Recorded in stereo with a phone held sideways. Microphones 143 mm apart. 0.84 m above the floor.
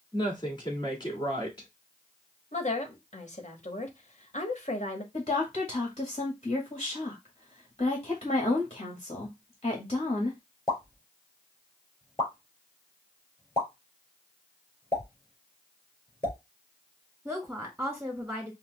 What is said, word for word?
Nothing can make it right. Mother, I said afterward, I'm afraid I'm... The doctor talked of some fearful shock, but I kept my own counsel. At dawn... Loquat also provided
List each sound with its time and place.
0.1 s a woman speaking: 30° left (ahead or behind), 1.8 m
2.5 s a woman speaking: 55° left (ahead or behind), 1.2 m
5.1 s a woman speaking: 45° left (ahead or behind), 1.6 m
10.7 s a pop: 30° left (ahead or behind), 4 m
17.2 s a woman speaking: 15° right (ahead or behind), 1.3 m